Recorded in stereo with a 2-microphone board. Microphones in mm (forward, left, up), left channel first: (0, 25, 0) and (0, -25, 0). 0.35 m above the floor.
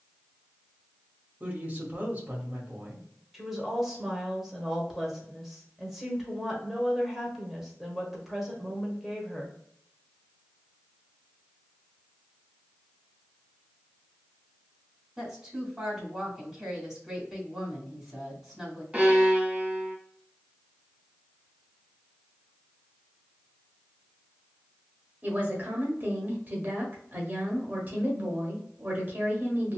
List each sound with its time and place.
1.4 s a woman speaking: 30° right (ahead or behind), 1.3 m
3.3 s a woman speaking: 5° right (ahead or behind), 1.1 m
15.2 s a woman speaking: 15° right (ahead or behind), 1.9 m
18.9 s a violin: 25° right (ahead or behind), 1.6 m
25.2 s a woman speaking: 40° right (ahead or behind), 1.4 m